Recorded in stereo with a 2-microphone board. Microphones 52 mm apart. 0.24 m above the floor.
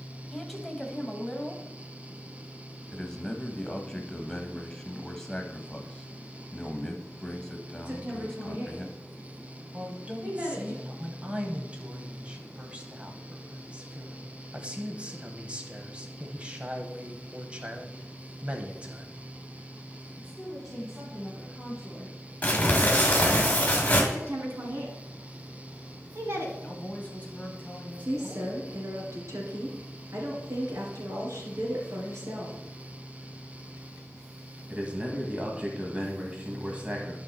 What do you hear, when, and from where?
0.3 s a woman speaking: 5° left (ahead or behind), 1.3 m
2.9 s a man speaking: 10° left (ahead or behind), 1.0 m
7.8 s a woman speaking: 30° right (ahead or behind), 4.5 m
9.7 s a woman speaking: 25° right (ahead or behind), 1.1 m
14.5 s a man speaking: 25° right (ahead or behind), 1.0 m
20.2 s a woman speaking: 15° right (ahead or behind), 2 m
22.4 s crumpling: 25° left (ahead or behind), 1.9 m
24.1 s a woman speaking: 55° right (ahead or behind), 2.5 m
26.6 s a man speaking: 30° left (ahead or behind), 1.7 m
28.1 s a woman speaking: 70° right (ahead or behind), 3 m
34.7 s a man speaking: 25° right (ahead or behind), 1.7 m